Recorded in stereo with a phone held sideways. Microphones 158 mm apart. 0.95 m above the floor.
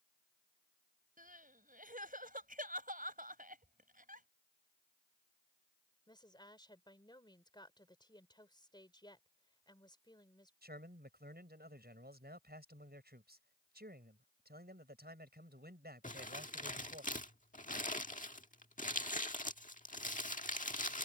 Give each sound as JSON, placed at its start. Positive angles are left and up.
{"t": 1.2, "sound": "crying", "side_deg": -60}
{"t": 6.1, "sound": "a woman speaking", "side_deg": 30}
{"t": 10.6, "sound": "a man speaking", "side_deg": -80}
{"t": 16.0, "sound": "crumpling", "side_deg": 50}